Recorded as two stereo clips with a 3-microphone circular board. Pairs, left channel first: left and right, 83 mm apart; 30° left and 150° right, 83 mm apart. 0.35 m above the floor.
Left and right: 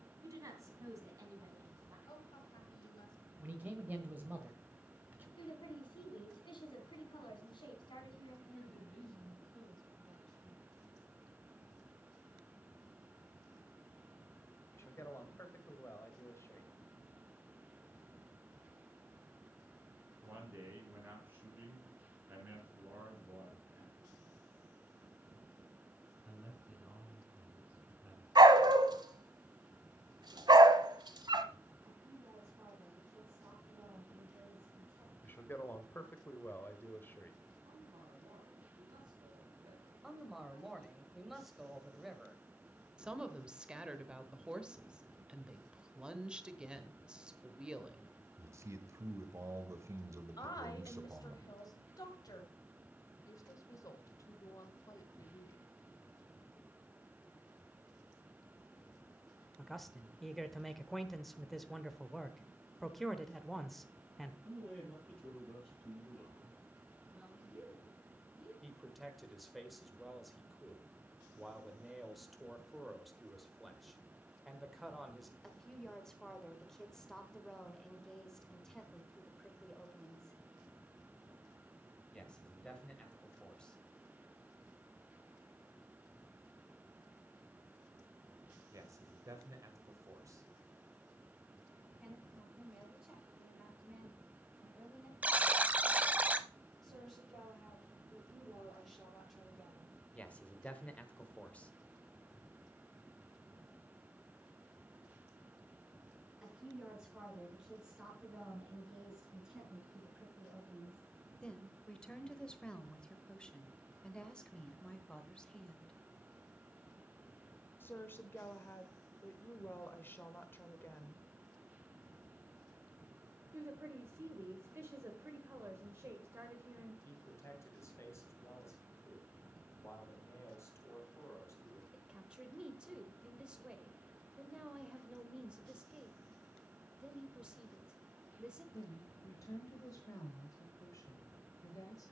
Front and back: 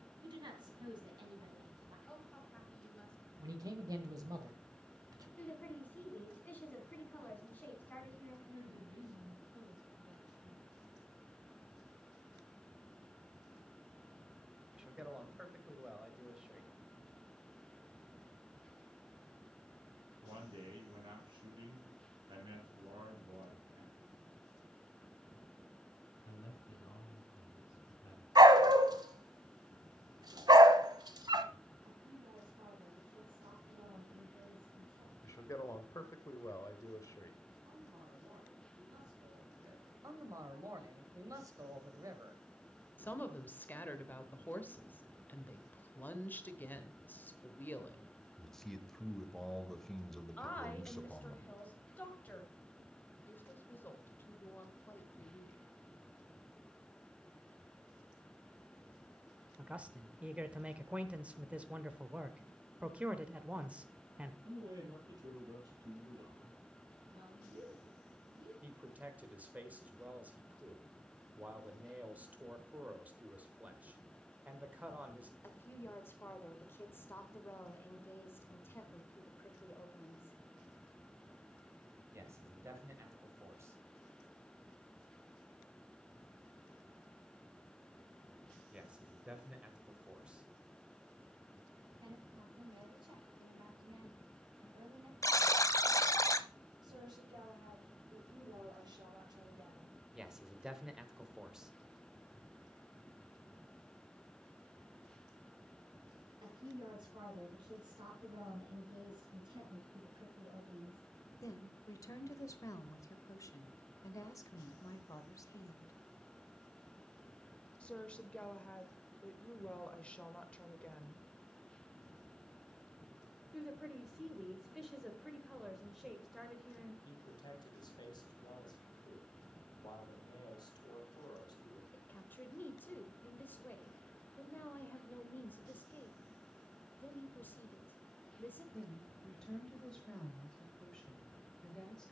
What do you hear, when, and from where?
0.2 s a woman speaking: 135° right, 3 m
2.1 s a woman speaking: 105° left, 1.7 m
3.4 s a man speaking: 150° right, 1.3 m
5.4 s a woman speaking: 100° left, 3 m
8.5 s a woman speaking: 175° left, 6.5 m
14.7 s a man speaking: 130° left, 1.7 m
20.2 s a man speaking: 155° right, 4.5 m
26.2 s a man speaking: 15° right, 2.5 m
28.4 s a dog barking: 120° right, 0.9 m
31.9 s a woman speaking: 150° right, 2.5 m
35.2 s a man speaking: 45° left, 1.1 m
37.6 s a man speaking: 115° right, 3 m
40.0 s a man speaking: 175° right, 1.5 m
43.0 s a woman speaking: 20° right, 1.0 m
48.4 s a man speaking: 55° right, 1.1 m
50.4 s a woman speaking: 95° left, 1.9 m
53.2 s a woman speaking: 85° left, 1.1 m
59.6 s a man speaking: 175° left, 0.8 m
64.4 s a man speaking: 175° left, 6 m
67.1 s a woman speaking: 170° right, 4 m
68.6 s a man speaking: straight behind, 1.4 m
75.4 s a woman speaking: 15° left, 1.5 m
82.1 s a man speaking: 165° left, 1.9 m
88.7 s a man speaking: 80° right, 1.9 m
92.0 s a woman speaking: 170° right, 6 m
95.2 s a buzzer: 20° right, 0.6 m
96.8 s a woman speaking: 175° left, 6.5 m
100.2 s a man speaking: 140° left, 1.0 m
106.4 s a woman speaking: 170° right, 5 m
111.4 s a woman speaking: 15° left, 1.1 m
117.8 s a woman speaking: 90° left, 1.0 m
123.5 s a woman speaking: 65° right, 1.3 m
127.0 s a man speaking: 40° left, 2.5 m
131.9 s a woman speaking: 20° right, 1.0 m
138.7 s a woman speaking: 110° left, 1.2 m